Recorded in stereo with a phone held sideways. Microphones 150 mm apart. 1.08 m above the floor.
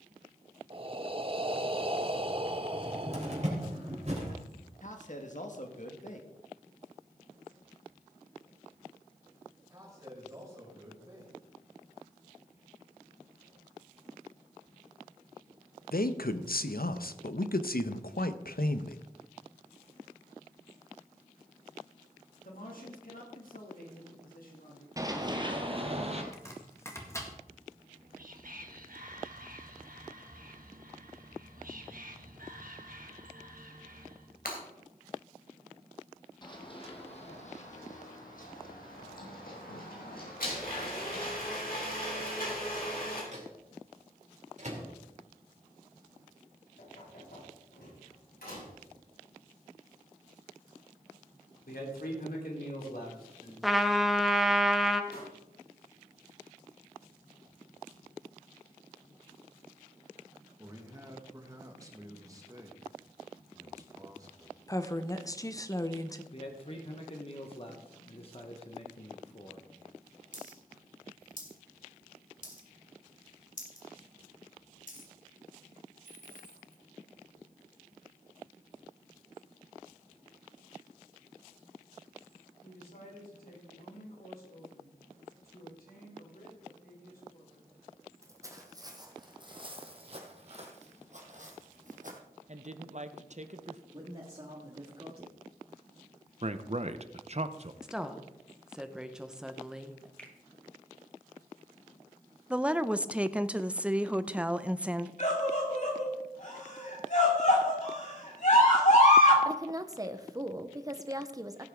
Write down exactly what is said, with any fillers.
Calf's head is also a good thing. Calf's head is also a good thing. They couldn't see us, but we could see them quite plainly. The Martians cannot consolidate into position on the We had three pemmican meals left. We had perhaps made a mistake. It was possible. However, Annette stewed slowly into... We had three pemmican meals left and decided to make them into four. And didn't like to take it before. Wouldn't that solve the difficulty? Frank Wright, a Choctaw. Stop, said Rachel suddenly. The letter was taken to the City Hotel in San... No! No! No! I could not say a fool, because Sviasky was up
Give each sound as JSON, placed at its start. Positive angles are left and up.
{"t": 0.7, "sound": "breathing", "side_deg": -40, "distance_m": 0.8}
{"t": 2.7, "sound": "a cupboard door", "side_deg": -50, "distance_m": 3.5}
{"t": 4.8, "sound": "a man speaking", "side_deg": 55, "distance_m": 1.6}
{"t": 9.7, "sound": "a man speaking", "side_deg": -20, "distance_m": 5.5}
{"t": 15.9, "sound": "a man speaking", "side_deg": 80, "distance_m": 0.8}
{"t": 22.4, "sound": "a man speaking", "side_deg": 70, "distance_m": 2.5}
{"t": 25.0, "sound": "running footsteps", "side_deg": -20, "distance_m": 1.4}
{"t": 26.3, "sound": "chopping", "side_deg": 20, "distance_m": 1.8}
{"t": 27.8, "sound": "whispering", "side_deg": -65, "distance_m": 1.5}
{"t": 34.5, "sound": "breaking glass", "side_deg": 80, "distance_m": 3.0}
{"t": 36.4, "sound": "running footsteps", "side_deg": 30, "distance_m": 2.5}
{"t": 40.4, "sound": "a blender", "side_deg": 75, "distance_m": 4.0}
{"t": 43.3, "sound": "a microwave", "side_deg": -50, "distance_m": 2.5}
{"t": 46.8, "sound": "knocking", "side_deg": 90, "distance_m": 6.5}
{"t": 51.7, "sound": "a man speaking", "side_deg": 80, "distance_m": 3.5}
{"t": 53.6, "sound": "a trumpet", "side_deg": 0, "distance_m": 0.9}
{"t": 55.1, "sound": "a pop", "side_deg": 80, "distance_m": 5.5}
{"t": 60.6, "sound": "a man speaking", "side_deg": -20, "distance_m": 1.7}
{"t": 64.7, "sound": "a woman speaking", "side_deg": 25, "distance_m": 0.7}
{"t": 66.3, "sound": "a man speaking", "side_deg": 40, "distance_m": 1.0}
{"t": 70.3, "sound": "a dropped coin", "side_deg": 60, "distance_m": 2.5}
{"t": 76.0, "sound": "a dropped coin", "side_deg": 60, "distance_m": 2.0}
{"t": 82.6, "sound": "a woman speaking", "side_deg": 80, "distance_m": 7.0}
{"t": 88.2, "sound": "footsteps", "side_deg": -20, "distance_m": 2.0}
{"t": 92.5, "sound": "a woman speaking", "side_deg": -50, "distance_m": 0.8}
{"t": 93.9, "sound": "a man speaking", "side_deg": -35, "distance_m": 1.7}
{"t": 96.4, "sound": "a man speaking", "side_deg": -45, "distance_m": 0.6}
{"t": 97.8, "sound": "a woman speaking", "side_deg": -5, "distance_m": 0.9}
{"t": 100.2, "sound": "a finger snap", "side_deg": 10, "distance_m": 1.7}
{"t": 102.5, "sound": "a woman speaking", "side_deg": -10, "distance_m": 0.5}
{"t": 105.2, "sound": "a scream", "side_deg": 55, "distance_m": 6.0}
{"t": 109.5, "sound": "a woman speaking", "side_deg": -25, "distance_m": 0.7}